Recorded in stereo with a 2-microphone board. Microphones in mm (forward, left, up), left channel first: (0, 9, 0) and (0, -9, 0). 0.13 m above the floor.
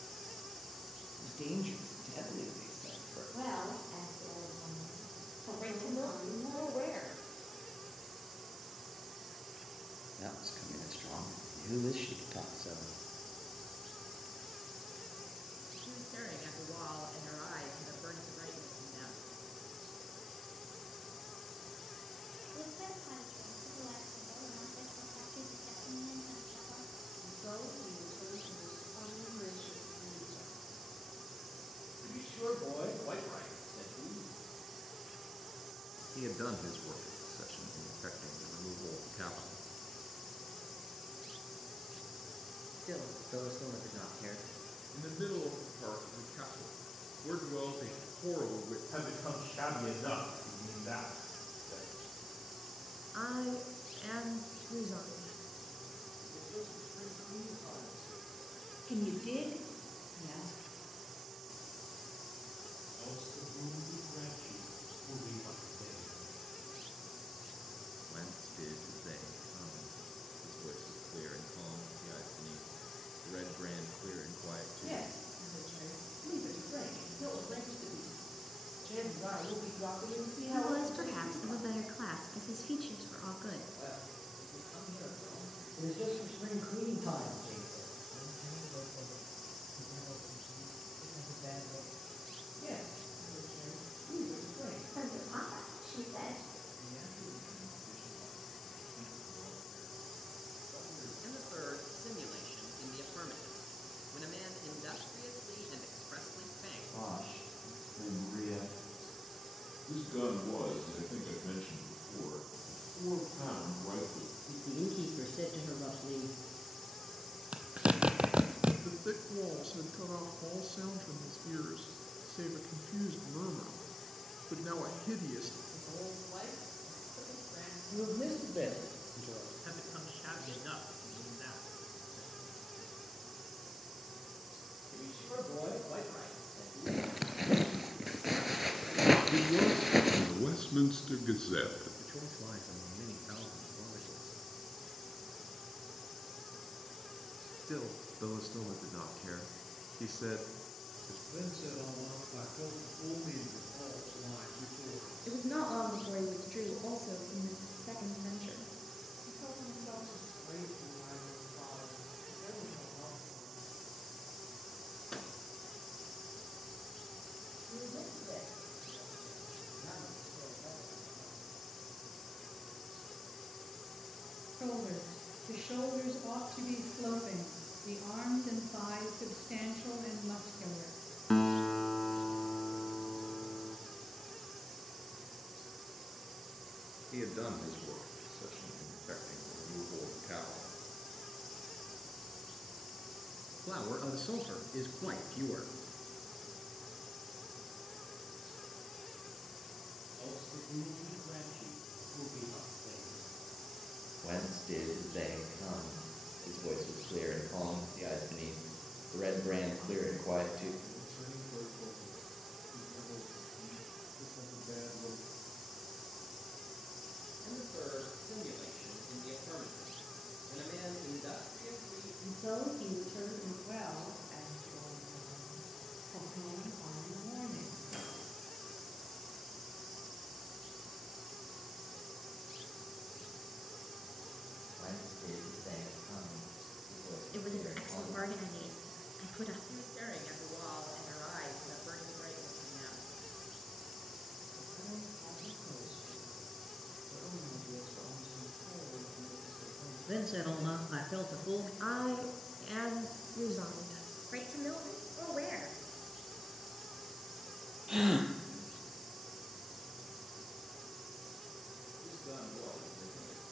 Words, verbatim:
Dangerous, deadly, they said. Well, as the old woman Frank told Camilla, more rare. That was coming in strong. Who is she? Top seven. She was staring at the wall, and her eyes had a burning brightness in them. Elizabeth had turned to the left table and asked us to talk to the second man of Java. And so we returned to this ungracious loser. To be sure, boy, quite right, said he. He had done his work at the session in effecting the removal of the capital. Still, Bellisoma did not care. In the middle of the park is a castle, where dwells a horrible witch. Has become shabby enough, you mean that? Said I am resigned. It was just a spring cleaning time. And you did? He asked. Else the boon we grant you will be but vain. Whence did they come? His voice was clear and calm, the eyes beneath. The red brand clear and quiet too. Yes, said Cherry. Leave it to Frank. He'll arrange the details. Chances are we'll be dropping in to see how he was perhaps of a better class, as his features were all good. Well, if you come here alone. It is just for spring cleaning time, Jane said. Yes, said Cherry. Leave it to Frank. From your papa, she said. The answer was in sufficient light. Think of the world here. In the third, simulation in the affirmative. When a man industriously and expressly thanks. Gosh, exclaimed Maria. This gun was, as I think I've mentioned before, a four-pound rifle. The innkeeper said to her roughly, the thick walls had cut off all sound from his ears, save a confused murmur, but now a hideous. His old wife took his friend. You have missed a bit, interrupted. Have become shabby enough, if you mean that. To be sure, boy, quite right, said he. It was the Westminster Gazette. The choice lies among many thousands of articles. Still, Bellisoma did not care. He said, as Ben said all along, I felt the full meaning of all that lies before us. It was not long before he withdrew also from the second venture. He felt himself disgraced in the eyes of his father, but there was no help for him. You were missed a bit. Now you can still better. Shoulders. The shoulders ought to be sloping. The arms and thighs substantial and muscular. He had done his work at the session in effecting the removal of the capital. Flour of sulfur is quite pure. Else the boon we grant you will be but vain. Whence did they come? His voice was clear and calm, the eyes beneath. The red brand clear and quiet too. Returning to our focus. Be careful with the heat. This has a bad look. And the third, simulation in the affirmative. When a man industriously. And so he returned as well as the old woman from home on the morning. Whence did they come? It was an excellent bargain I made. I put up. She was staring at the wall, and her eyes had a burning brightness in them. Sometimes I propose to her. Her own ideas were almost entirely undifferent from mine. Then said Alma, I felt the full. I am resigned. Right to Milton or where? This gun was, I think I've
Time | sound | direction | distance
1.2 | a woman speaking | 10° right (ahead or behind) | 2.5 m
3.3 | a woman speaking | 35° right (ahead or behind) | 4.5 m
5.6 | a woman speaking | 65° left (ahead or behind) | 3 m
10.2 | a man speaking | 35° right (ahead or behind) | 1.8 m
15.9 | a woman speaking | 10° left (ahead or behind) | 1.2 m
22.5 | a woman speaking | 35° right (ahead or behind) | 2.5 m
27.2 | a woman speaking | 70° left (ahead or behind) | 4 m
32.0 | a man speaking | 70° left (ahead or behind) | 6.5 m
36.1 | a man speaking | 15° left (ahead or behind) | 1.1 m
42.9 | a man speaking | 50° right (ahead or behind) | 2 m
44.9 | a man speaking | 35° left (ahead or behind) | 1.6 m
48.9 | a man speaking | 75° left (ahead or behind) | 5 m
53.1 | a woman speaking | 30° right (ahead or behind) | 1.1 m
56.3 | a man speaking | 10° right (ahead or behind) | 7.5 m
58.9 | a woman speaking | 5° left (ahead or behind) | 2.5 m
63.0 | a man speaking | 60° left (ahead or behind) | 4.5 m
68.1 | a man speaking | 30° left (ahead or behind) | 1.4 m
74.8 | a woman speaking | 5° left (ahead or behind) | 5.5 m
80.5 | a woman speaking | 5° left (ahead or behind) | 1.4 m
83.7 | a man speaking | 65° left (ahead or behind) | 7 m
85.8 | a man speaking | 70° right (ahead or behind) | 4.5 m
88.1 | a man speaking | 80° right | 7 m
92.6 | a woman speaking | 25° left (ahead or behind) | 3 m
95.0 | a woman speaking | 20° right (ahead or behind) | 6 m
96.8 | a man speaking | 15° left (ahead or behind) | 6 m
101.2 | a man speaking | 5° left (ahead or behind) | 1.3 m
106.9 | a man speaking | 75° left (ahead or behind) | 6.5 m
109.9 | a man speaking | 50° left (ahead or behind) | 4 m
114.7 | a woman speaking | 35° left (ahead or behind) | 1.6 m
117.5 | a zipper | 80° right | 0.6 m
118.8 | a woman speaking | 20° right (ahead or behind) | 1.1 m
125.7 | a woman speaking | 75° left (ahead or behind) | 4.5 m
127.9 | a man speaking | 20° right (ahead or behind) | 2.5 m
129.6 | a man speaking | 25° right (ahead or behind) | 1.6 m
134.9 | a man speaking | 30° left (ahead or behind) | 6 m
136.9 | a zipper | 10° right (ahead or behind) | 0.7 m
139.3 | a man speaking | 35° left (ahead or behind) | 1.2 m
142.0 | a man speaking | 25° right (ahead or behind) | 1.2 m
147.7 | a man speaking | centre (ahead or behind) | 1.2 m
151.3 | a man speaking | 25° right (ahead or behind) | 2.5 m
155.3 | a woman speaking | 5° left (ahead or behind) | 2 m
159.3 | a woman speaking | 65° left (ahead or behind) | 4 m
165.1 | a microwave | 20° left (ahead or behind) | 1.1 m
167.7 | a man speaking | 5° left (ahead or behind) | 4.5 m
174.6 | a woman speaking | 35° right (ahead or behind) | 3 m
181.3 | a guitar | 20° left (ahead or behind) | 1.0 m
187.1 | a man speaking | 20° right (ahead or behind) | 2 m
193.7 | a man speaking | 20° left (ahead or behind) | 1.5 m
200.2 | a man speaking | 30° right (ahead or behind) | 3.5 m
204.2 | a man speaking | 35° right (ahead or behind) | 2.5 m
210.8 | a man speaking | 25° right (ahead or behind) | 5 m
217.4 | a man speaking | 10° right (ahead or behind) | 2.0 m
222.2 | a woman speaking | 60° left (ahead or behind) | 2.5 m
223.6 | a woman speaking | 25° right (ahead or behind) | 3 m
227.9 | a microwave | 20° right (ahead or behind) | 2.5 m
234.8 | a man speaking | 25° left (ahead or behind) | 4.5 m
237.3 | a woman speaking | 35° left (ahead or behind) | 1.6 m
239.7 | a woman speaking | 15° left (ahead or behind) | 2.0 m
244.5 | a woman speaking | 60° right (ahead or behind) | 4 m
250.1 | a man speaking | 25° right (ahead or behind) | 1.5 m
251.8 | a woman speaking | 5° left (ahead or behind) | 1.2 m
254.3 | a woman speaking | 30° right (ahead or behind) | 2 m
257.9 | a gasp | 35° right (ahead or behind) | 1.4 m
262.0 | a man speaking | 30° left (ahead or behind) | 4 m